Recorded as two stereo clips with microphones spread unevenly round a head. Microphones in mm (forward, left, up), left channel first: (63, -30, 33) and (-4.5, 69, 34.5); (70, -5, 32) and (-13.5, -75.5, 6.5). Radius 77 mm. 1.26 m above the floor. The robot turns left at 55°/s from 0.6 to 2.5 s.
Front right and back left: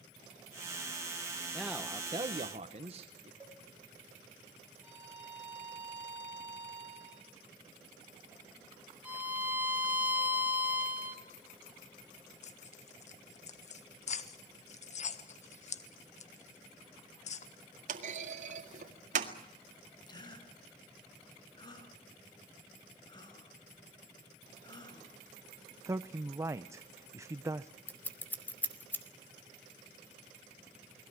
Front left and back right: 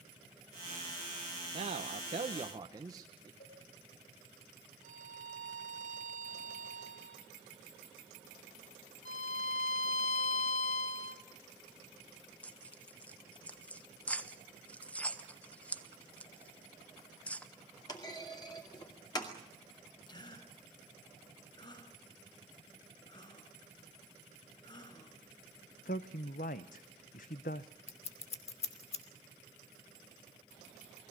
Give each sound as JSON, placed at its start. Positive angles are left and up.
{"t": 1.5, "sound": "a man speaking", "azimuth_deg": -140, "distance_m": 1.1}
{"t": 3.4, "sound": "a cowbell", "azimuth_deg": 60, "distance_m": 5.5}
{"t": 4.8, "sound": "a violin", "azimuth_deg": -160, "distance_m": 3.0}
{"t": 9.1, "sound": "a violin", "azimuth_deg": 50, "distance_m": 2.0}
{"t": 12.4, "sound": "tearing paper", "azimuth_deg": -45, "distance_m": 1.3}
{"t": 17.9, "sound": "a clunk", "azimuth_deg": 105, "distance_m": 2.0}
{"t": 20.1, "sound": "a gasp", "azimuth_deg": 0, "distance_m": 4.0}
{"t": 25.9, "sound": "a man speaking", "azimuth_deg": 60, "distance_m": 0.7}
{"t": 27.9, "sound": "scissors", "azimuth_deg": 20, "distance_m": 2.5}